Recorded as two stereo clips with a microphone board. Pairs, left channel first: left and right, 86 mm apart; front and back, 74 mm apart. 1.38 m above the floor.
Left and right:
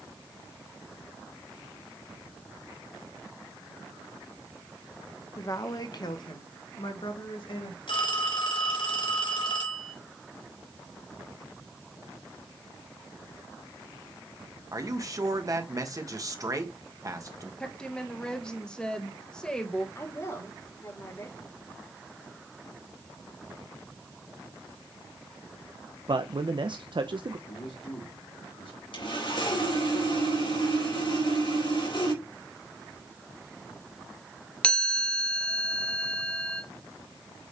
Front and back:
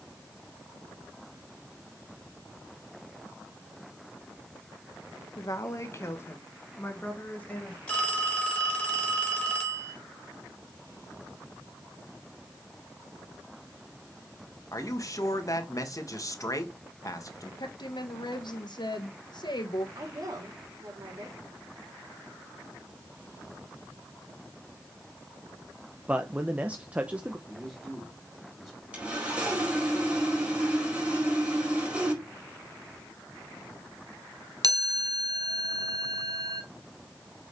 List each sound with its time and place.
5.4 s a woman speaking: 35° left, 1.1 m; by 7.8 s 70° left, 2.5 m
7.9 s a phone ringing: 75° left, 3.5 m
14.7 s a man speaking: 40° right, 1.8 m
17.6 s a woman speaking: 10° left, 1.5 m
19.9 s a woman speaking: 145° left, 3.5 m
26.1 s a man speaking: 110° right, 0.7 m
27.5 s a man speaking: 90° left, 3.5 m
28.9 s sawing: 105° left, 4 m
34.6 s a chime: 165° left, 1.1 m